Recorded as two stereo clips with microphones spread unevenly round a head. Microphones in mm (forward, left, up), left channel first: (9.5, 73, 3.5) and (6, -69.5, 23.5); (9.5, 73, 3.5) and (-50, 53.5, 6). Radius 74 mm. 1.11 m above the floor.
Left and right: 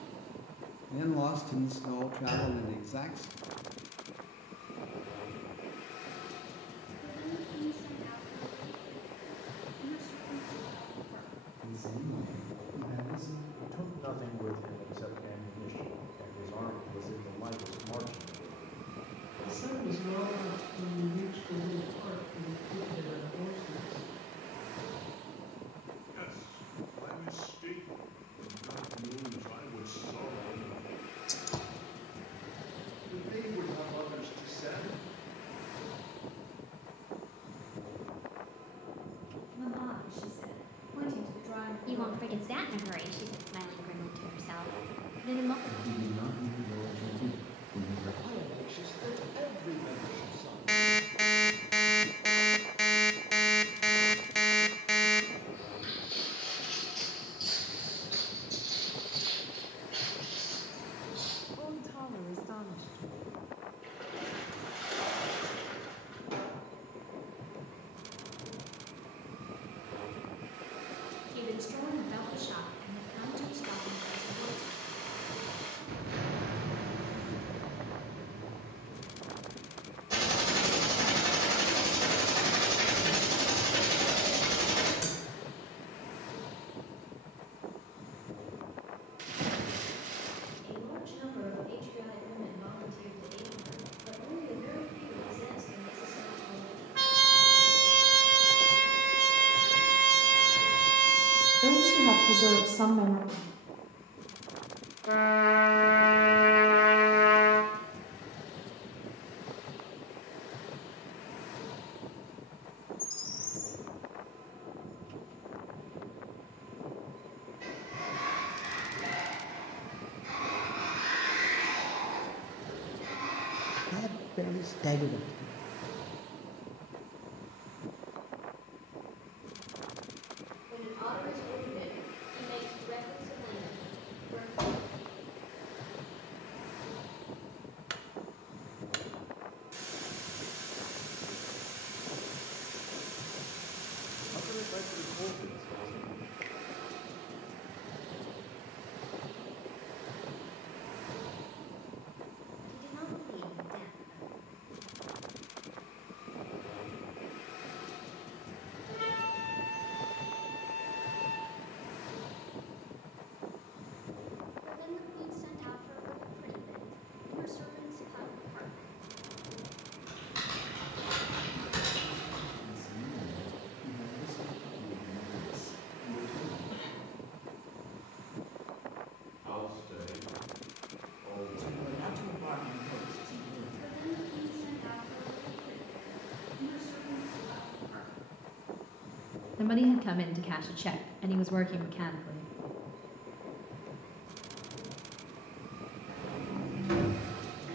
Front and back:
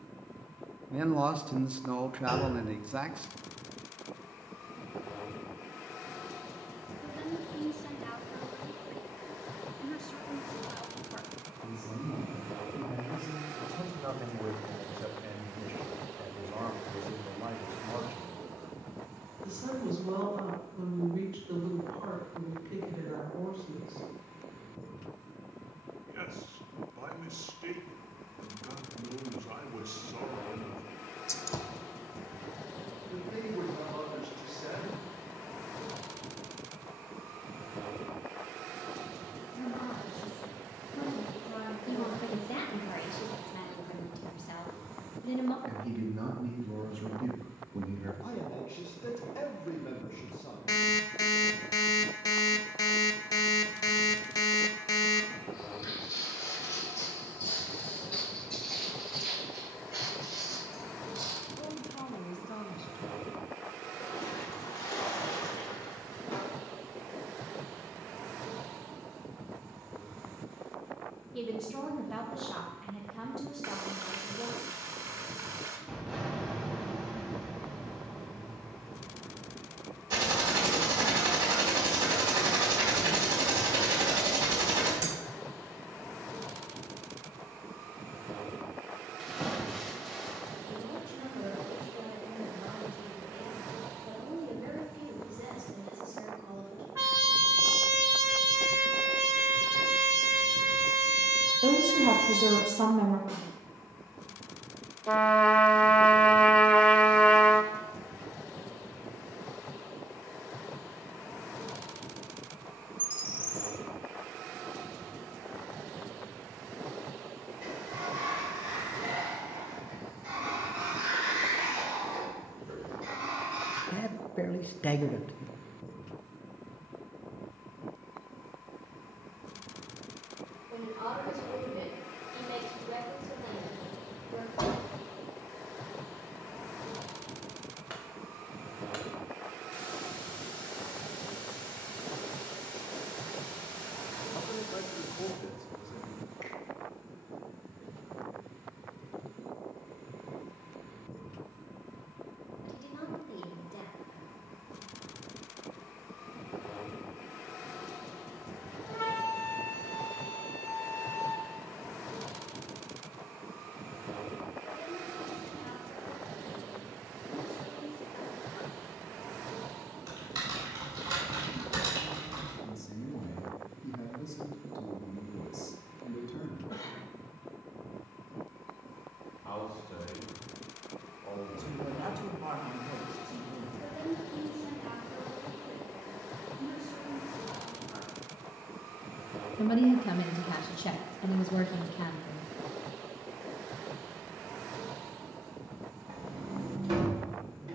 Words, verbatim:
Men lost in the snow travel in zigzags. Students inside out completely. Newsrooms without curtains. And this is this was nothing with them except ammunition, and his army was in the lightest marching order. The sun was well up when we reached the little park where we picketed our horses. Yes, my mistake, but God knows I was sorry enough. The pig would help others to send. Mama, she said, why don't you try and He won't walk? forget that in a hurry, she said, smiling grimly to herself. Then a moment. And he did not need Laura's rebuke when he heard. I am anxious that every member should sign. Old Toller astonished me. He had been strolling about the shop and had come to a stop in front of the building. A large number of patriotic women volunteered to aid her, but only a very few possessed the necessary qualifications. Those who have preserved some memory. I had barely staggered up to the door. When an otter is wounded, he makes directly to land. Rep- How can I fight through the cold bits? Said he. But he did not believe in the death of Helen. The men would be sent out for urgent treatment, and the servants held apartment. In Simone, he had listened to a human voice, and they turned. I'll stay. Always. To the Nato Barham post, Signore. The men would be sent out for urgent treatment, and the servants held apartment. Somebody had come in to cash a check, and he was working mechanically.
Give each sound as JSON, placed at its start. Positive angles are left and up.
{"t": 0.9, "sound": "a man speaking", "azimuth_deg": 125, "distance_m": 0.6}
{"t": 2.3, "sound": "a clunk", "azimuth_deg": -70, "distance_m": 3.0}
{"t": 7.0, "sound": "a woman speaking", "azimuth_deg": 95, "distance_m": 0.9}
{"t": 11.6, "sound": "a man speaking", "azimuth_deg": -85, "distance_m": 2.0}
{"t": 13.6, "sound": "a man speaking", "azimuth_deg": 150, "distance_m": 1.4}
{"t": 19.4, "sound": "a woman speaking", "azimuth_deg": -155, "distance_m": 3.5}
{"t": 26.1, "sound": "a man speaking", "azimuth_deg": 160, "distance_m": 1.2}
{"t": 31.3, "sound": "a gunshot", "azimuth_deg": 35, "distance_m": 0.6}
{"t": 33.1, "sound": "a man speaking", "azimuth_deg": -115, "distance_m": 2.5}
{"t": 39.6, "sound": "a woman speaking", "azimuth_deg": -20, "distance_m": 1.7}
{"t": 41.9, "sound": "a woman speaking", "azimuth_deg": -10, "distance_m": 1.3}
{"t": 45.7, "sound": "a man speaking", "azimuth_deg": 180, "distance_m": 1.0}
{"t": 48.2, "sound": "a man speaking", "azimuth_deg": -35, "distance_m": 1.2}
{"t": 50.7, "sound": "an alarm clock", "azimuth_deg": -5, "distance_m": 0.5}
{"t": 55.5, "sound": "footsteps", "azimuth_deg": 10, "distance_m": 2.5}
{"t": 61.6, "sound": "a woman speaking", "azimuth_deg": 15, "distance_m": 0.7}
{"t": 63.8, "sound": "a splash", "azimuth_deg": -10, "distance_m": 2.0}
{"t": 66.3, "sound": "a snare drum", "azimuth_deg": -40, "distance_m": 3.0}
{"t": 71.3, "sound": "a woman speaking", "azimuth_deg": -75, "distance_m": 1.4}
{"t": 73.6, "sound": "frying", "azimuth_deg": 175, "distance_m": 2.0}
{"t": 75.9, "sound": "an explosion", "azimuth_deg": -80, "distance_m": 0.9}
{"t": 80.1, "sound": "typing on a keyboard", "azimuth_deg": -155, "distance_m": 2.5}
{"t": 85.0, "sound": "breaking glass", "azimuth_deg": 180, "distance_m": 2.0}
{"t": 89.2, "sound": "a splash", "azimuth_deg": -80, "distance_m": 0.7}
{"t": 90.6, "sound": "a woman speaking", "azimuth_deg": -135, "distance_m": 4.5}
{"t": 97.0, "sound": "a trumpet", "azimuth_deg": -90, "distance_m": 1.1}
{"t": 101.6, "sound": "a woman speaking", "azimuth_deg": -160, "distance_m": 1.7}
{"t": 103.3, "sound": "a snare drum", "azimuth_deg": -150, "distance_m": 5.0}
{"t": 105.1, "sound": "a trumpet", "azimuth_deg": 85, "distance_m": 0.9}
{"t": 113.0, "sound": "a bird", "azimuth_deg": 130, "distance_m": 1.0}
{"t": 117.6, "sound": "a sliding door", "azimuth_deg": -130, "distance_m": 5.5}
{"t": 123.9, "sound": "a man speaking", "azimuth_deg": 60, "distance_m": 0.6}
{"t": 130.7, "sound": "a woman speaking", "azimuth_deg": -165, "distance_m": 5.0}
{"t": 134.6, "sound": "a door slam", "azimuth_deg": 20, "distance_m": 3.0}
{"t": 137.9, "sound": "a clunk", "azimuth_deg": -85, "distance_m": 0.6}
{"t": 139.7, "sound": "a hiss", "azimuth_deg": -20, "distance_m": 1.2}
{"t": 144.3, "sound": "a man speaking", "azimuth_deg": 30, "distance_m": 1.2}
{"t": 146.4, "sound": "a finger snap", "azimuth_deg": -50, "distance_m": 0.6}
{"t": 152.6, "sound": "a woman speaking", "azimuth_deg": 15, "distance_m": 2.0}
{"t": 158.9, "sound": "a flute", "azimuth_deg": 60, "distance_m": 1.3}
{"t": 164.7, "sound": "a woman speaking", "azimuth_deg": -25, "distance_m": 1.3}
{"t": 170.1, "sound": "typing on a keyboard", "azimuth_deg": -165, "distance_m": 4.0}
{"t": 172.6, "sound": "a man speaking", "azimuth_deg": 45, "distance_m": 1.7}
{"t": 176.7, "sound": "a cough", "azimuth_deg": 35, "distance_m": 1.8}
{"t": 179.4, "sound": "a man speaking", "azimuth_deg": -20, "distance_m": 3.5}
{"t": 181.5, "sound": "a man speaking", "azimuth_deg": -135, "distance_m": 1.8}
{"t": 183.8, "sound": "a woman speaking", "azimuth_deg": -90, "distance_m": 1.6}
{"t": 189.6, "sound": "a woman speaking", "azimuth_deg": 5, "distance_m": 0.7}
{"t": 196.1, "sound": "a sliding door", "azimuth_deg": -115, "distance_m": 1.8}